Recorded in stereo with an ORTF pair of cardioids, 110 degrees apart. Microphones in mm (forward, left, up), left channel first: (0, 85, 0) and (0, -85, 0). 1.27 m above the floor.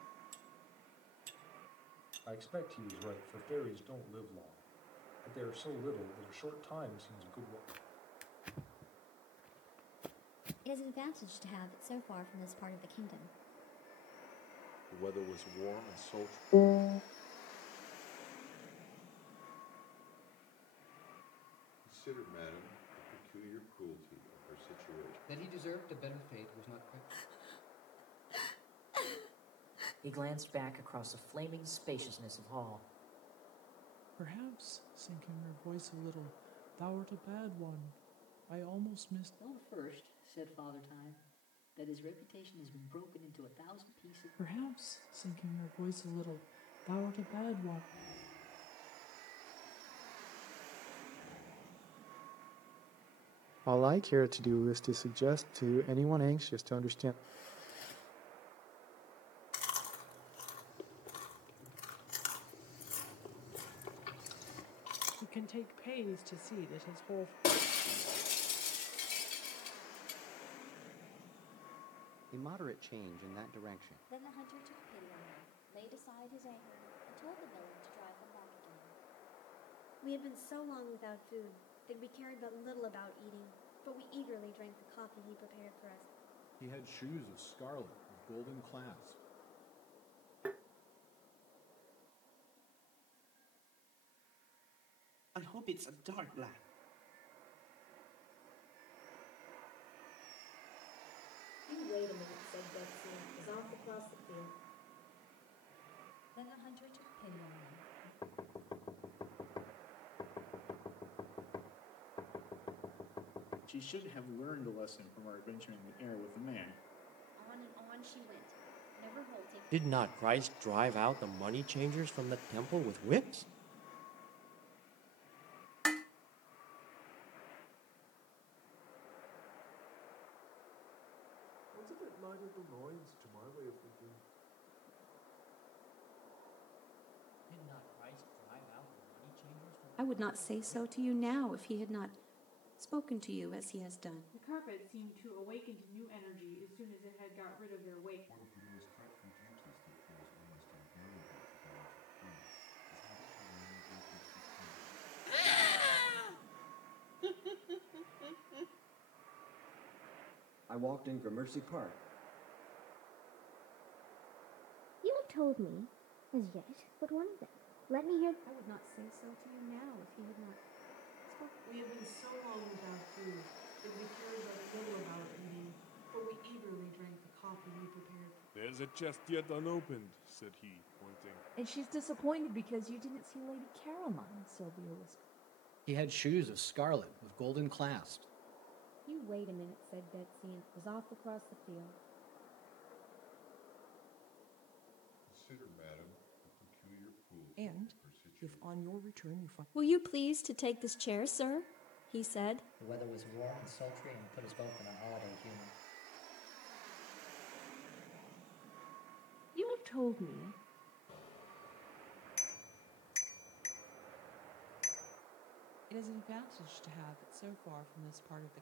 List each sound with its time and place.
0.3 s cutlery clinking: 55° right, 1.2 m
2.3 s a man speaking: straight ahead, 2.5 m
7.7 s tearing paper: 5° right, 0.8 m
10.7 s a woman speaking: 45° left, 1.4 m
14.9 s a man speaking: 45° left, 1.2 m
16.5 s a piano: 65° left, 0.6 m
21.9 s a man speaking: 65° left, 4.5 m
25.3 s a man speaking: 50° left, 4 m
27.1 s crying: 30° left, 0.8 m
30.0 s a man speaking: 20° right, 2.5 m
34.2 s a woman speaking: 65° right, 0.8 m
39.4 s a man speaking: 55° left, 3 m
44.4 s a woman speaking: 50° left, 1.7 m
47.9 s breathing: 70° left, 6.5 m
53.7 s a man speaking: 20° right, 0.5 m
57.2 s a zipper: 70° left, 7.5 m
59.5 s chewing: 50° left, 3 m
65.2 s a woman speaking: 60° left, 1.3 m
67.4 s breaking glass: 65° left, 5 m
72.3 s a man speaking: 25° right, 0.8 m
74.1 s a woman speaking: 65° left, 4 m
80.0 s a woman speaking: 60° left, 2.5 m
86.6 s a man speaking: 15° left, 1.3 m
90.5 s tapping: 10° right, 0.6 m
95.3 s a man speaking: 40° right, 2.5 m
101.7 s a woman speaking: 60° left, 4.5 m
106.3 s a woman speaking: 70° left, 6.5 m
108.2 s knocking: 25° left, 2.5 m
113.7 s a man speaking: 50° left, 3 m
117.4 s a woman speaking: 60° right, 3.5 m
119.7 s a man speaking: 45° right, 0.9 m
125.8 s dishes clattering: 5° left, 1.2 m
131.7 s a man speaking: 25° right, 2.5 m
137.5 s a man speaking: 70° left, 6.5 m
140.0 s a woman speaking: straight ahead, 2.0 m
144.3 s a woman speaking: 60° left, 3.5 m
148.3 s a man speaking: 70° left, 6.5 m
155.3 s a scream: 40° left, 3 m
157.2 s laughter: 25° right, 1.3 m
160.7 s a man speaking: 25° right, 2 m
165.0 s a woman speaking: 55° right, 0.6 m
168.5 s a woman speaking: 60° right, 1.2 m
171.7 s a woman speaking: 70° right, 5.5 m
178.6 s a man speaking: 45° left, 0.7 m
181.6 s a woman speaking: 5° right, 0.9 m
185.9 s a man speaking: 65° right, 1.0 m
189.1 s a woman speaking: 25° right, 1.2 m
195.3 s a man speaking: 60° left, 5 m
197.6 s a woman speaking: 65° right, 0.8 m
199.8 s a woman speaking: 35° left, 0.7 m
202.8 s a man speaking: 70° left, 8 m
209.6 s a woman speaking: 5° left, 1.8 m
211.1 s a bicycle bell: 40° left, 3 m
215.9 s a woman speaking: 65° right, 1.2 m